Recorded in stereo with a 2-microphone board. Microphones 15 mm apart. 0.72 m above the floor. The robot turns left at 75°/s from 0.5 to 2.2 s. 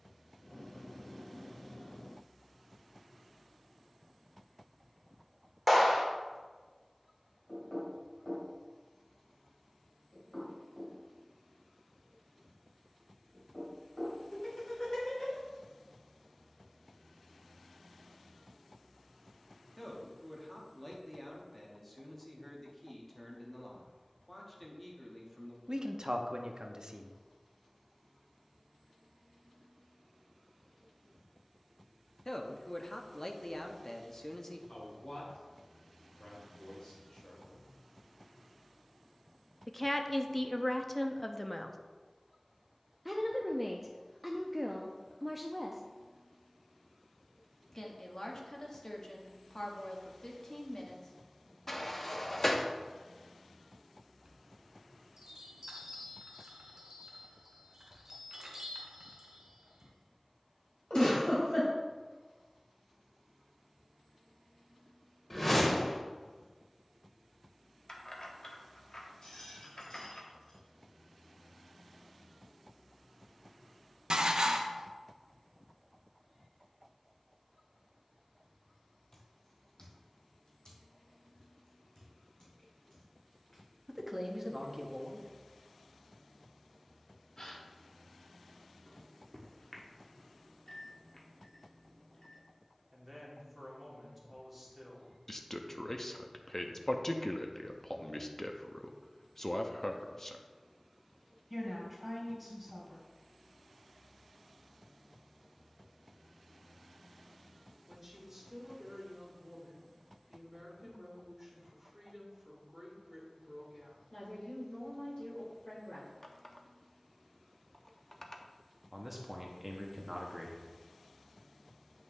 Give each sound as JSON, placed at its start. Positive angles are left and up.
{"t": 5.7, "sound": "a clap", "side_deg": 20, "distance_m": 1.9}
{"t": 7.5, "sound": "knocking", "side_deg": 80, "distance_m": 3.5}
{"t": 14.3, "sound": "laughter", "side_deg": 50, "distance_m": 2.5}
{"t": 19.8, "sound": "a man speaking", "side_deg": 20, "distance_m": 1.3}
{"t": 25.7, "sound": "a man speaking", "side_deg": -45, "distance_m": 0.7}
{"t": 32.2, "sound": "a man speaking", "side_deg": 35, "distance_m": 0.7}
{"t": 34.7, "sound": "a man speaking", "side_deg": 75, "distance_m": 2.0}
{"t": 39.7, "sound": "a woman speaking", "side_deg": 20, "distance_m": 0.5}
{"t": 43.0, "sound": "a woman speaking", "side_deg": 0, "distance_m": 0.5}
{"t": 47.7, "sound": "a woman speaking", "side_deg": 40, "distance_m": 1.1}
{"t": 51.7, "sound": "a sliding door", "side_deg": 25, "distance_m": 0.7}
{"t": 54.2, "sound": "a chime", "side_deg": -40, "distance_m": 2.0}
{"t": 60.9, "sound": "a giggle", "side_deg": 75, "distance_m": 2.5}
{"t": 65.3, "sound": "a whoosh", "side_deg": 10, "distance_m": 1.0}
{"t": 67.9, "sound": "keys jangling", "side_deg": 60, "distance_m": 0.9}
{"t": 69.2, "sound": "a rattle", "side_deg": 55, "distance_m": 3.0}
{"t": 74.1, "sound": "dishes clattering", "side_deg": -60, "distance_m": 0.5}
{"t": 79.1, "sound": "footsteps", "side_deg": 25, "distance_m": 1.2}
{"t": 83.9, "sound": "a man speaking", "side_deg": -10, "distance_m": 1.0}
{"t": 87.4, "sound": "a gasp", "side_deg": 45, "distance_m": 1.2}
{"t": 88.9, "sound": "a microwave", "side_deg": 40, "distance_m": 1.0}
{"t": 92.9, "sound": "a man speaking", "side_deg": 0, "distance_m": 1.8}
{"t": 95.3, "sound": "a man speaking", "side_deg": 35, "distance_m": 0.6}
{"t": 101.5, "sound": "a woman speaking", "side_deg": 0, "distance_m": 3.0}
{"t": 107.9, "sound": "a woman speaking", "side_deg": -10, "distance_m": 1.8}
{"t": 114.1, "sound": "a woman speaking", "side_deg": 70, "distance_m": 3.0}
{"t": 116.2, "sound": "a running tap", "side_deg": 30, "distance_m": 0.7}
{"t": 118.9, "sound": "a man speaking", "side_deg": -5, "distance_m": 0.8}